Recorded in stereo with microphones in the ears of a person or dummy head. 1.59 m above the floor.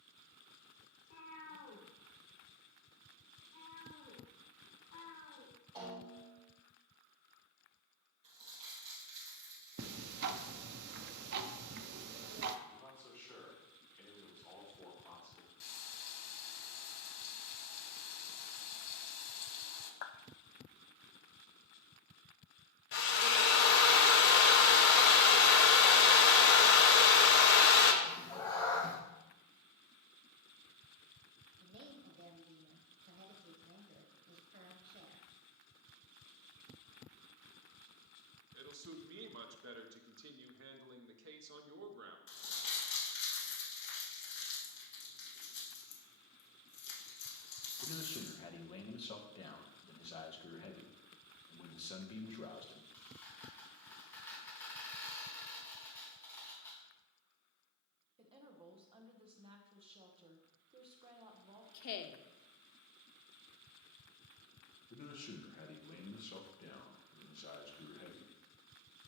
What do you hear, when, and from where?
1.0 s a cat meowing: 65° left (ahead or behind), 4 m; by 5.5 s 80° left, 7 m
5.8 s a snare drum: 25° right (ahead or behind), 4.5 m
8.2 s crumpling: 40° right (ahead or behind), 2.5 m
9.8 s ticking: 55° right (ahead or behind), 0.6 m
12.7 s a man speaking: 10° left (ahead or behind), 3 m
15.6 s frying: 55° left (ahead or behind), 1.2 m
20.0 s a clap: 50° left (ahead or behind), 0.6 m
22.9 s a drill: 65° left (ahead or behind), 1.1 m
28.0 s a cat meowing: 25° left (ahead or behind), 1.8 m
31.6 s a woman speaking: 45° right (ahead or behind), 1.1 m
38.5 s a man speaking: 75° right (ahead or behind), 1.0 m
42.3 s crumpling: 65° left (ahead or behind), 2.5 m
47.8 s a man speaking: 30° left (ahead or behind), 1.2 m
52.9 s a squeak: 10° left (ahead or behind), 3.5 m
58.2 s a woman speaking: 35° right (ahead or behind), 1.1 m
61.7 s a woman speaking: 55° left (ahead or behind), 0.8 m
64.9 s a man speaking: 45° left (ahead or behind), 1.4 m